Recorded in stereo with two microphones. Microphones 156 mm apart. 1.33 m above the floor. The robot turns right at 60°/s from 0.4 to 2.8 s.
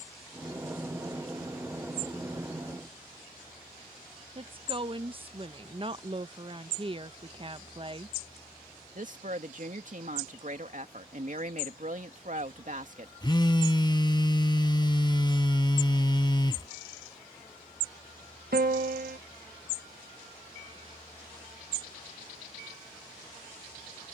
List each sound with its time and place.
4.3 s a woman speaking: 35° right (ahead or behind)
8.9 s a woman speaking: 55° right (ahead or behind)
13.2 s a phone buzzing: 30° left (ahead or behind)
18.5 s a piano: 70° right (ahead or behind)